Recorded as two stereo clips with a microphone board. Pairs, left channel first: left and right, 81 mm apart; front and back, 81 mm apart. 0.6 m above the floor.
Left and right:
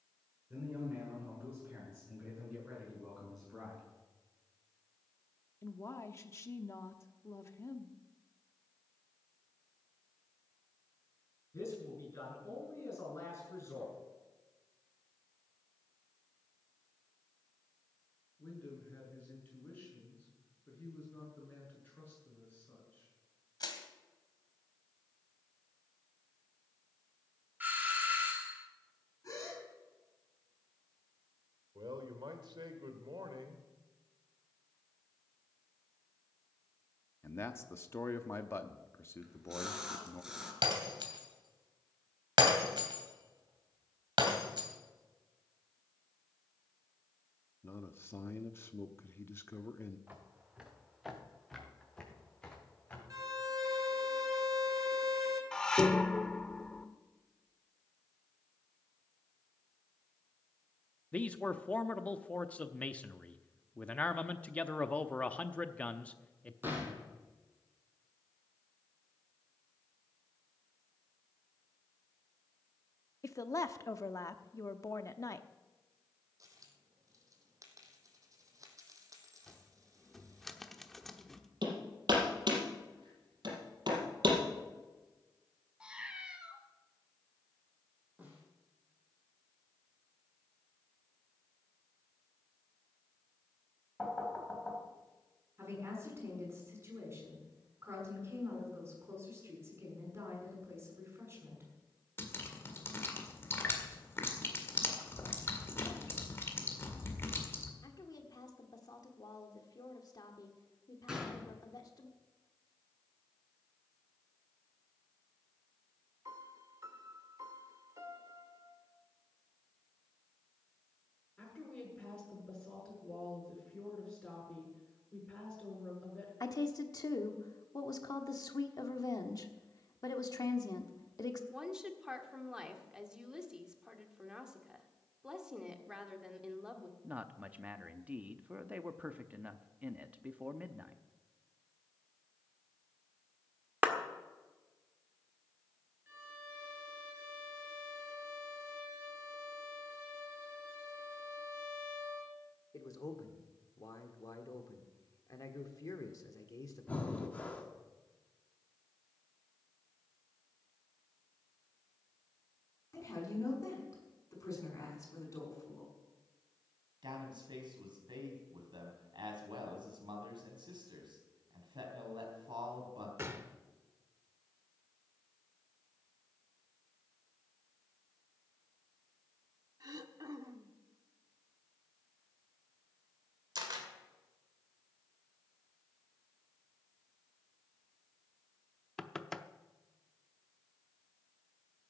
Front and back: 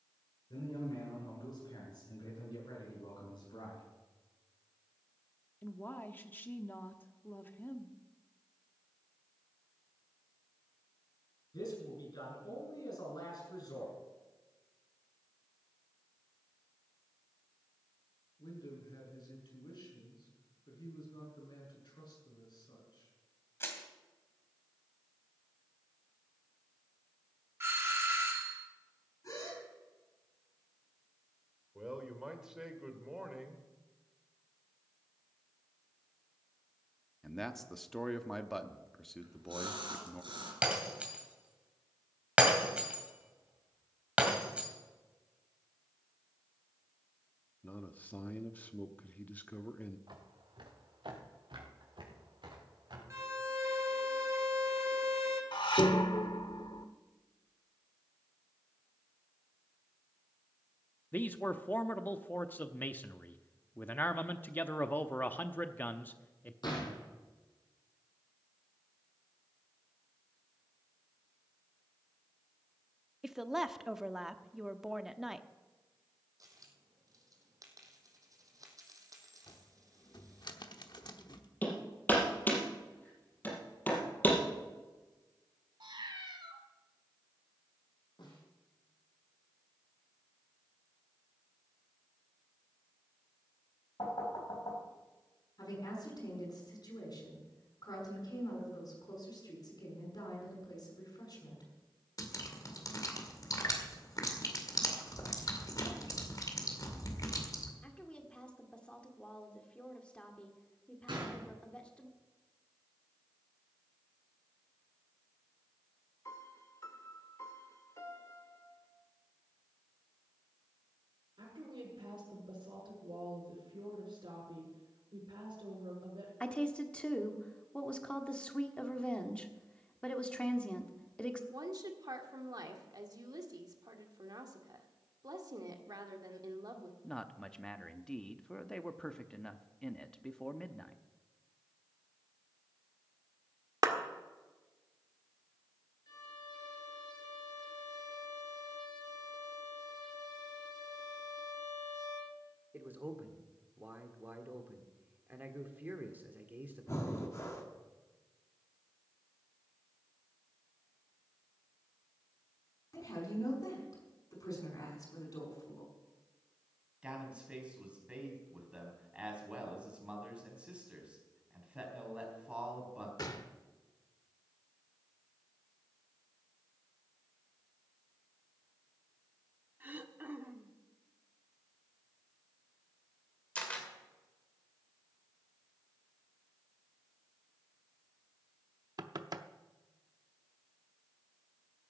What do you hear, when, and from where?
0.5 s a man speaking: 25° right, 8 m; by 3.9 s 5° left, 7.5 m
5.6 s a woman speaking: 55° left, 1.0 m
11.5 s a man speaking: 35° left, 8.5 m
18.4 s a man speaking: 20° left, 7 m
23.6 s crushing: 60° left, 2.5 m
27.6 s a doorbell: 145° right, 1.7 m
29.2 s a gasp: 40° left, 6.5 m
31.8 s a man speaking: 100° right, 1.7 m
37.2 s a man speaking: 85° left, 0.8 m
39.2 s a splash: 175° right, 2.5 m
40.6 s breaking glass: 105° right, 2.5 m
47.6 s a man speaking: 55° left, 0.8 m
50.1 s footsteps: 155° right, 2 m; by 53.0 s 165° left, 4.5 m
53.1 s a violin: 130° right, 1.6 m
55.5 s dishes clattering: 10° left, 0.9 m
61.1 s a man speaking: 35° left, 0.7 m
66.6 s a gunshot: 25° right, 3.5 m
73.2 s a woman speaking: 100° left, 0.7 m
76.4 s a dropped coin: 135° right, 2.5 m
79.5 s a cupboard door: 5° left, 1.0 m
81.6 s hammering: 65° right, 4 m
85.8 s a cat meowing: 170° right, 1.7 m
88.2 s a snare drum: 15° right, 8 m
94.0 s knocking: 10° left, 3 m
95.6 s a woman speaking: 30° right, 6.5 m
102.2 s dripping: 35° left, 2 m
107.8 s a woman speaking: 75° left, 1.9 m
111.1 s a gunshot: 170° right, 4.5 m
116.2 s a piano: 50° right, 1.2 m
121.4 s a woman speaking: 165° left, 6 m
126.4 s a woman speaking: 75° left, 1.3 m
131.5 s a woman speaking: 170° right, 1.6 m
137.0 s a man speaking: 65° right, 0.7 m
143.8 s a clap: 155° right, 1.4 m
146.1 s a violin: 25° right, 5 m
152.7 s a man speaking: 120° left, 1.7 m
156.9 s breathing: 30° left, 1.5 m
162.9 s a woman speaking: 40° left, 6.5 m
167.0 s a man speaking: 105° right, 4 m
173.2 s a gunshot: 35° right, 0.9 m
179.8 s throat clearing: 115° right, 0.9 m
183.6 s a camera shutter: 70° right, 2.5 m
189.0 s knocking: 170° left, 0.7 m